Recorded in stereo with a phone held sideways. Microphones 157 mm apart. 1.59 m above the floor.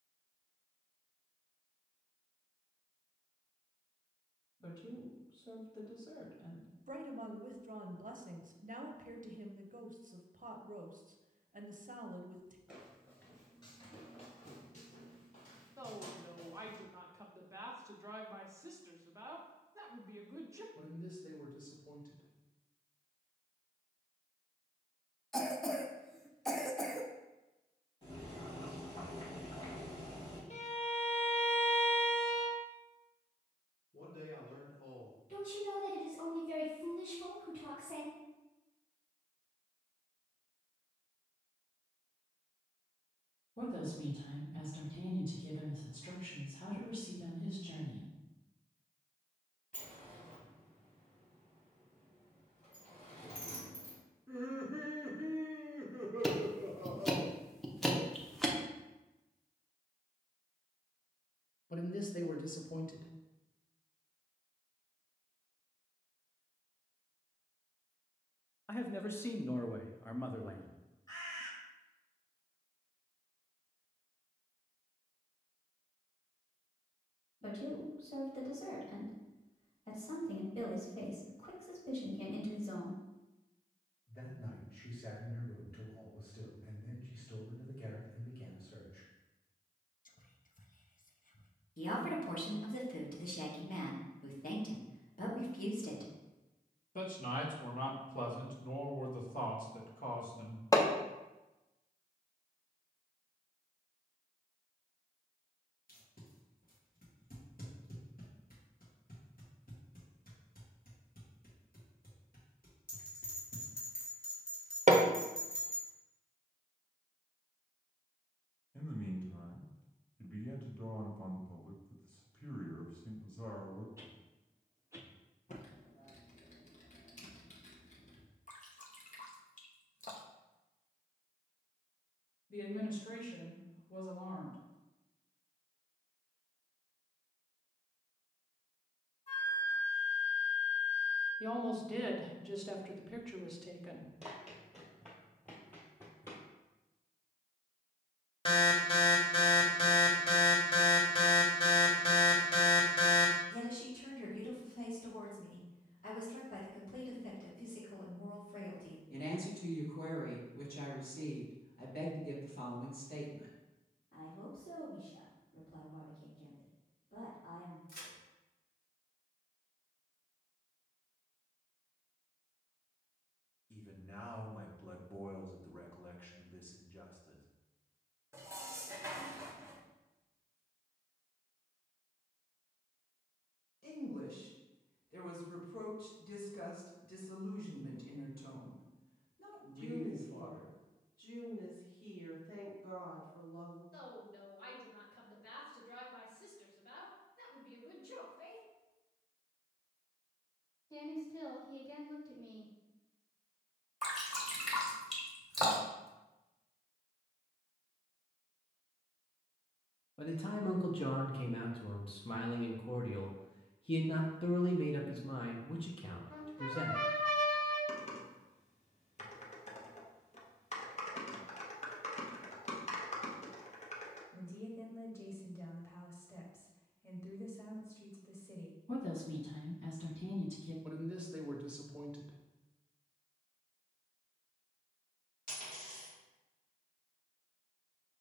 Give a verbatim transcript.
But you served the dessert, and Bright among withdrawn blessings, now appeared to him the ghosts of pot roasts and the salad with. T- oh no, I did not come to Bath to drive my sisters about. That would be a good trip. But in this they were disappointed. One day I learned all. Don't you know that it is only very foolish folk who talk sense? Porthos, meantime, asked D'Artagnan to give him his instructions how to proceed on his journey. But in this they were disappointed. I have never seen Norway, our motherland. But you served the dessert, and at something in Billy's face, a quick suspicion came into his own. That night she sat in her room till all was still, and then she stole into the garret and began a search. He offered a portion of the food to the shaggy man, who thanked him, but refused it. Such nights were not pleasant, nor were the thoughts that caused them. In the meantime, it began to dawn upon the public that the superior of Saint Lazare lurked. The administration was alarmed. He almost did, just after the picture was taken. Yet as she turned her beautiful face towards me, I was struck by the complete effect of physical and moral frailty. In answer to your query, which I received, I beg to give the following statement. I hope so, Misha, replied Barbicane gently. But I am... Even now my blood boils at the recollection of this injustice. English. There was reproach, disgust, disillusionment in her tone. Not really, Father. June is here, thank God, for love. Oh no, I did not come to Bath to drive my sisters about. That would be a good joke, Faith. Standing still, he again looked at me. By the time Uncle John came out to him, smiling and cordial, he had not thoroughly made up his mind which account to present. Medea then led Jason down the palace steps and through the silent streets of the city. Porthos, meantime, asked D'Artagnan to give... But in this they were disappointed.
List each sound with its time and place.
4.6 s a woman speaking: 25° left (ahead or behind), 1.4 m
6.9 s a woman speaking: 55° right (ahead or behind), 0.6 m
12.7 s footsteps: 5° right (ahead or behind), 1.7 m; by 16.8 s 60° left (ahead or behind), 5 m
15.8 s a woman speaking: 20° right (ahead or behind), 0.8 m
20.8 s a man speaking: 65° left (ahead or behind), 1.6 m
25.3 s a cough: centre (ahead or behind), 0.8 m
28.0 s boiling: 40° left (ahead or behind), 1.9 m
30.5 s a violin: 50° left (ahead or behind), 0.5 m
33.9 s a man speaking: 85° left, 1.9 m
35.3 s a woman speaking: 55° left (ahead or behind), 2.5 m
43.6 s a woman speaking: 60° left (ahead or behind), 2 m
49.7 s a sliding door: 55° left (ahead or behind), 2 m
54.3 s laughter: 15° right (ahead or behind), 0.9 m
56.2 s ticking: centre (ahead or behind), 0.6 m
61.7 s a man speaking: 60° left (ahead or behind), 0.7 m
68.7 s a man speaking: 15° left (ahead or behind), 0.5 m
71.1 s a bird: 25° left (ahead or behind), 1.1 m
77.4 s a woman speaking: 45° left (ahead or behind), 1.8 m
84.1 s a man speaking: 80° left, 2.0 m
90.0 s whispering: 60° left (ahead or behind), 0.6 m
91.8 s a woman speaking: 65° left (ahead or behind), 1.2 m
97.0 s a man speaking: 60° left (ahead or behind), 1.1 m
100.7 s hammering: 20° left (ahead or behind), 0.5 m
105.9 s tape being pulled: 65° left (ahead or behind), 1.4 m
112.9 s a bell: 60° left (ahead or behind), 1.7 m
114.9 s hammering: 50° right (ahead or behind), 0.6 m
118.7 s a man speaking: 10° left (ahead or behind), 1.1 m
124.0 s a whoosh: 20° right (ahead or behind), 0.7 m
125.5 s typing on a keyboard: 50° left (ahead or behind), 0.9 m
128.5 s dripping: 55° left (ahead or behind), 0.7 m
132.5 s a woman speaking: 60° left (ahead or behind), 1.4 m
139.3 s a flute: 40° left (ahead or behind), 1.8 m
141.4 s a woman speaking: centre (ahead or behind), 0.8 m
144.2 s running footsteps: 5° right (ahead or behind), 1.6 m; by 146.4 s 15° left (ahead or behind), 1.8 m
148.4 s an alarm: 35° left (ahead or behind), 1.1 m
153.5 s a woman speaking: 60° left (ahead or behind), 1.7 m
159.1 s a woman speaking: 80° left, 1.6 m
164.1 s a woman speaking: 70° left (ahead or behind), 2.5 m
167.9 s a crack: 80° left, 1.7 m
173.7 s a man speaking: 10° left (ahead or behind), 0.8 m
178.3 s dishes clattering: 20° right (ahead or behind), 0.6 m
183.8 s a woman speaking: 75° left (ahead or behind), 1.7 m
189.8 s a woman speaking: 70° left (ahead or behind), 2.5 m
193.9 s a woman speaking: 80° left, 1.7 m
200.9 s a woman speaking: 20° left (ahead or behind), 1.3 m
204.0 s dripping: centre (ahead or behind), 1.4 m
210.2 s a man speaking: 35° left (ahead or behind), 0.5 m
216.3 s a trumpet: 30° left (ahead or behind), 1.6 m
217.9 s typing on a keyboard: 45° left (ahead or behind), 0.7 m
224.3 s a woman speaking: 15° left (ahead or behind), 1.2 m
228.9 s a woman speaking: 50° left (ahead or behind), 2 m
230.8 s a man speaking: 10° right (ahead or behind), 0.8 m
235.5 s a dropped coin: 65° left (ahead or behind), 2.5 m